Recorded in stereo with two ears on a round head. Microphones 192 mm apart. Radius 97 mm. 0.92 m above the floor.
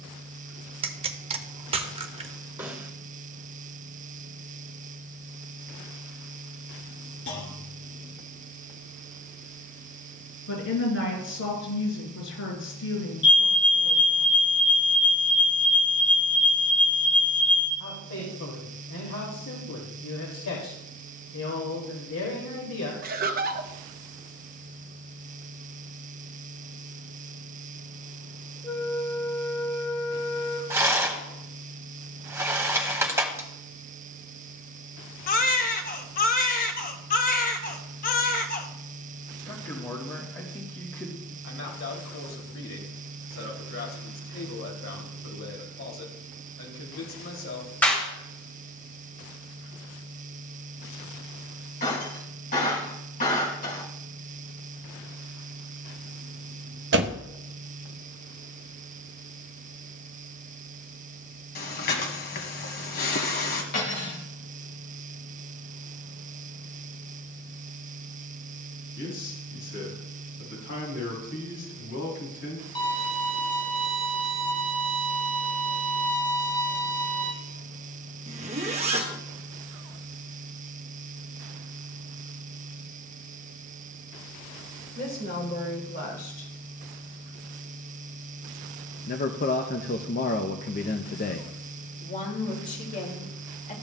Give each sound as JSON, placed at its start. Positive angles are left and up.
{"t": 0.8, "sound": "a pop", "side_deg": -25, "distance_m": 0.6}
{"t": 2.6, "sound": "a snare drum", "side_deg": -10, "distance_m": 2.5}
{"t": 7.3, "sound": "a clunk", "side_deg": 65, "distance_m": 2.5}
{"t": 10.5, "sound": "a woman speaking", "side_deg": 65, "distance_m": 5.0}
{"t": 13.2, "sound": "a fire alarm", "side_deg": 25, "distance_m": 4.5}
{"t": 17.8, "sound": "a man speaking", "side_deg": 70, "distance_m": 2.5}
{"t": 23.0, "sound": "laughter", "side_deg": -45, "distance_m": 0.7}
{"t": 28.6, "sound": "a flute", "side_deg": 10, "distance_m": 1.5}
{"t": 30.7, "sound": "a rattle", "side_deg": -15, "distance_m": 1.1}
{"t": 35.3, "sound": "a baby crying", "side_deg": 40, "distance_m": 0.7}
{"t": 39.5, "sound": "a man speaking", "side_deg": 15, "distance_m": 1.4}
{"t": 41.4, "sound": "a man speaking", "side_deg": 65, "distance_m": 2.5}
{"t": 47.8, "sound": "a clap", "side_deg": 5, "distance_m": 3.5}
{"t": 51.8, "sound": "breaking glass", "side_deg": 40, "distance_m": 4.5}
{"t": 56.9, "sound": "a door slam", "side_deg": -55, "distance_m": 0.8}
{"t": 61.5, "sound": "breathing", "side_deg": 50, "distance_m": 1.5}
{"t": 63.7, "sound": "cutlery clinking", "side_deg": 45, "distance_m": 5.5}
{"t": 69.0, "sound": "a man speaking", "side_deg": 65, "distance_m": 5.5}
{"t": 72.8, "sound": "a violin", "side_deg": 25, "distance_m": 2.5}
{"t": 78.3, "sound": "a zipper", "side_deg": -30, "distance_m": 1.1}
{"t": 84.9, "sound": "a woman speaking", "side_deg": 40, "distance_m": 3.5}
{"t": 89.1, "sound": "a man speaking", "side_deg": 40, "distance_m": 0.5}
{"t": 92.0, "sound": "a woman speaking", "side_deg": 35, "distance_m": 1.9}